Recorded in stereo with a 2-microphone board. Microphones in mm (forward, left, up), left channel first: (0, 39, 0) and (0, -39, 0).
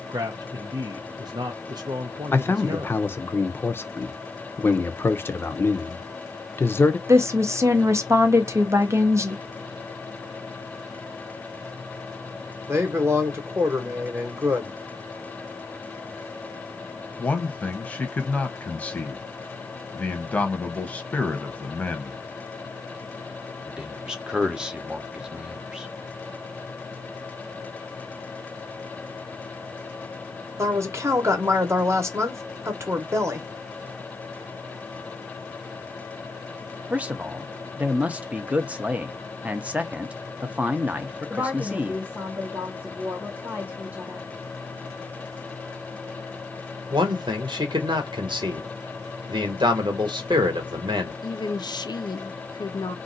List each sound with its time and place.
0.1 s a man speaking: 60° right (ahead or behind), 0.6 m
2.3 s a man speaking: 30° left (ahead or behind), 0.6 m
7.1 s a woman speaking: 35° right (ahead or behind), 0.7 m
12.7 s a man speaking: 30° right (ahead or behind), 1.0 m
17.2 s a man speaking: 20° left (ahead or behind), 0.9 m
23.7 s a man speaking: 10° right (ahead or behind), 0.8 m
30.6 s a woman speaking: 35° right (ahead or behind), 1.0 m
36.9 s a man speaking: 15° right (ahead or behind), 0.7 m
41.3 s a woman speaking: 15° right (ahead or behind), 1.0 m
46.9 s a man speaking: 80° right, 1.2 m
51.2 s a woman speaking: 65° left (ahead or behind), 0.6 m